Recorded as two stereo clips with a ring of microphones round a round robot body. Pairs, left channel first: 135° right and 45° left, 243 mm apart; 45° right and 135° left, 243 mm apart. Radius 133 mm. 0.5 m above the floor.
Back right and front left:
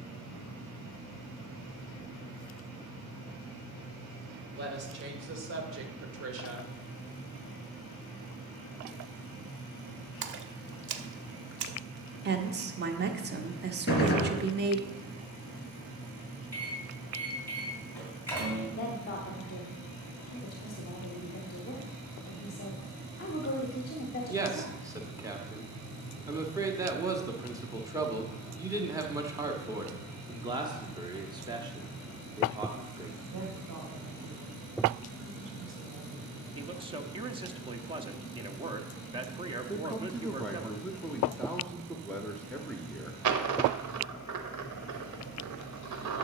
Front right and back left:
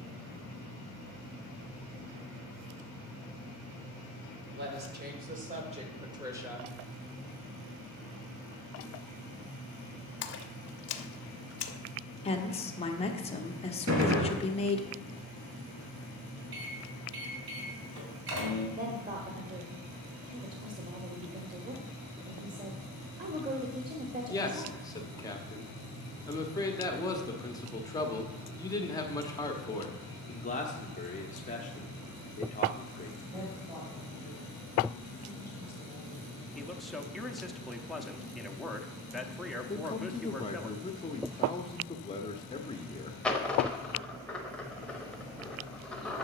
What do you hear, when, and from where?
4.5 s a woman speaking: 90° left, 2 m; by 6.7 s 50° left, 1.5 m
10.2 s a splash: straight ahead, 0.7 m
12.2 s a woman speaking: 15° left, 1.1 m
13.9 s a gunshot: 175° left, 2.5 m
16.5 s a microwave: 145° left, 2.5 m
18.8 s a woman speaking: 175° right, 1.1 m
24.3 s a man speaking: 5° right, 1.2 m
30.3 s a man speaking: 15° right, 1.0 m
33.3 s a woman speaking: 55° left, 2.5 m
36.5 s a man speaking: 45° left, 0.8 m
39.7 s a man speaking: 60° right, 0.8 m
43.2 s a dropped coin: 40° left, 1.0 m